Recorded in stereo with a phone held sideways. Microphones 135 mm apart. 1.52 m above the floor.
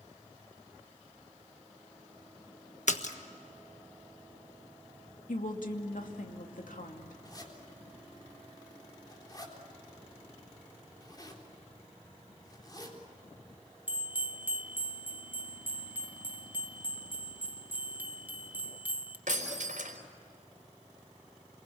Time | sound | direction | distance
2.9 | a splash | 60° left (ahead or behind) | 1.4 m
5.3 | a woman speaking | 80° left | 2.5 m
7.2 | a zipper | 30° left (ahead or behind) | 3.5 m
13.9 | a bell | 10° right (ahead or behind) | 0.7 m
19.3 | breaking glass | 80° right | 3.5 m